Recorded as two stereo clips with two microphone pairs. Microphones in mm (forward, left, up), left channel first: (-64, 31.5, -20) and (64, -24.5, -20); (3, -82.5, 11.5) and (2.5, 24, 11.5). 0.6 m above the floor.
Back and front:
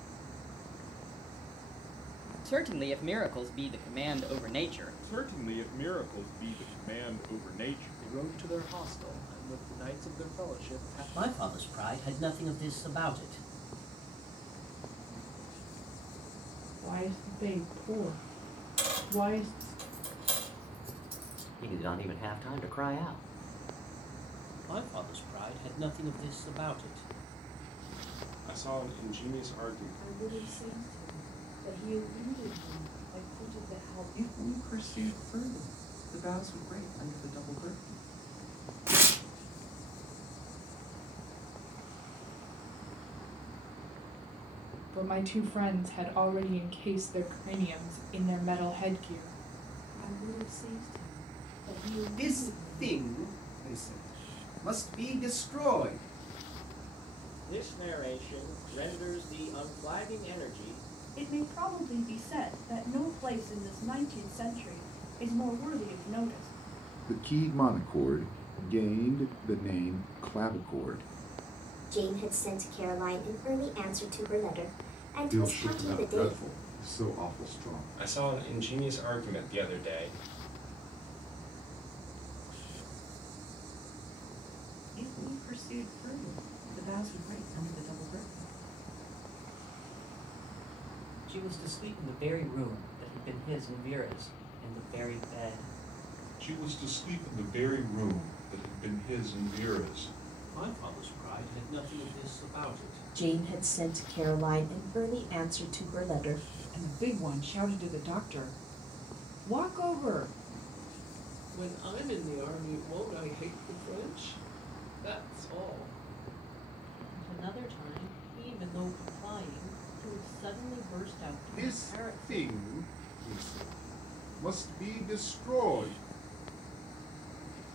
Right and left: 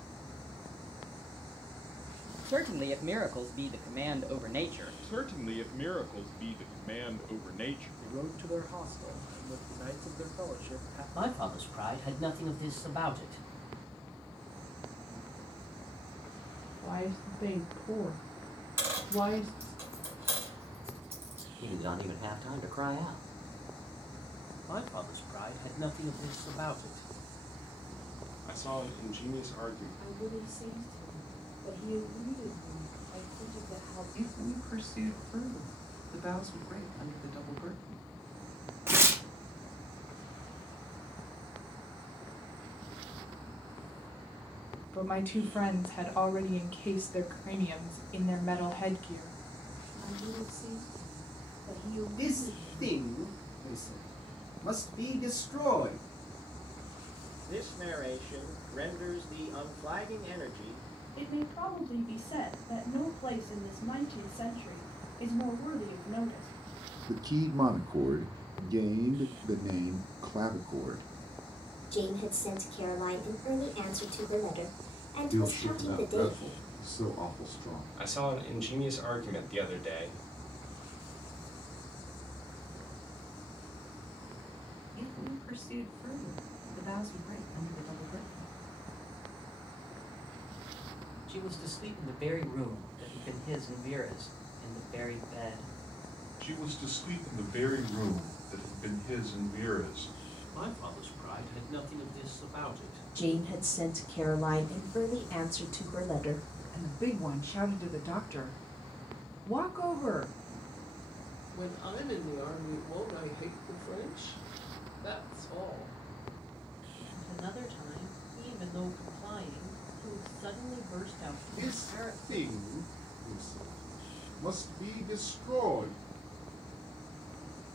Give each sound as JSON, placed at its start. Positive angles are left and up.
{"t": 2.5, "sound": "a man speaking", "azimuth_deg": 60, "distance_m": 0.6}
{"t": 5.0, "sound": "a man speaking", "azimuth_deg": -155, "distance_m": 0.6}
{"t": 8.0, "sound": "a man speaking", "azimuth_deg": 55, "distance_m": 0.6}
{"t": 11.1, "sound": "a man speaking", "azimuth_deg": 20, "distance_m": 3.5}
{"t": 16.8, "sound": "a woman speaking", "azimuth_deg": -30, "distance_m": 1.1}
{"t": 18.8, "sound": "a dropped coin", "azimuth_deg": 20, "distance_m": 1.8}
{"t": 21.6, "sound": "a man speaking", "azimuth_deg": 85, "distance_m": 0.8}
{"t": 24.7, "sound": "a man speaking", "azimuth_deg": -45, "distance_m": 0.8}
{"t": 28.4, "sound": "a man speaking", "azimuth_deg": -50, "distance_m": 0.8}
{"t": 30.0, "sound": "a woman speaking", "azimuth_deg": -5, "distance_m": 2.0}
{"t": 34.1, "sound": "a woman speaking", "azimuth_deg": -155, "distance_m": 1.3}
{"t": 38.9, "sound": "tearing paper", "azimuth_deg": 40, "distance_m": 0.7}
{"t": 44.9, "sound": "a woman speaking", "azimuth_deg": -20, "distance_m": 1.3}
{"t": 50.0, "sound": "a woman speaking", "azimuth_deg": 20, "distance_m": 3.5}
{"t": 52.2, "sound": "a man speaking", "azimuth_deg": -115, "distance_m": 1.5}
{"t": 57.5, "sound": "a man speaking", "azimuth_deg": 155, "distance_m": 0.8}
{"t": 61.2, "sound": "a woman speaking", "azimuth_deg": -90, "distance_m": 1.6}
{"t": 67.1, "sound": "a man speaking", "azimuth_deg": 90, "distance_m": 0.6}
{"t": 71.9, "sound": "a woman speaking", "azimuth_deg": -95, "distance_m": 1.6}
{"t": 75.3, "sound": "a man speaking", "azimuth_deg": -105, "distance_m": 1.7}
{"t": 78.0, "sound": "a man speaking", "azimuth_deg": 0, "distance_m": 2.5}
{"t": 85.0, "sound": "a woman speaking", "azimuth_deg": -25, "distance_m": 1.8}
{"t": 91.3, "sound": "a man speaking", "azimuth_deg": -5, "distance_m": 2.0}
{"t": 96.4, "sound": "a man speaking", "azimuth_deg": -25, "distance_m": 1.8}
{"t": 100.5, "sound": "a man speaking", "azimuth_deg": 10, "distance_m": 2.5}
{"t": 103.2, "sound": "a woman speaking", "azimuth_deg": -40, "distance_m": 1.2}
{"t": 106.7, "sound": "a woman speaking", "azimuth_deg": -35, "distance_m": 1.1}
{"t": 111.5, "sound": "a woman speaking", "azimuth_deg": -45, "distance_m": 1.5}
{"t": 117.1, "sound": "a woman speaking", "azimuth_deg": 15, "distance_m": 3.0}
{"t": 121.6, "sound": "a man speaking", "azimuth_deg": 55, "distance_m": 2.0}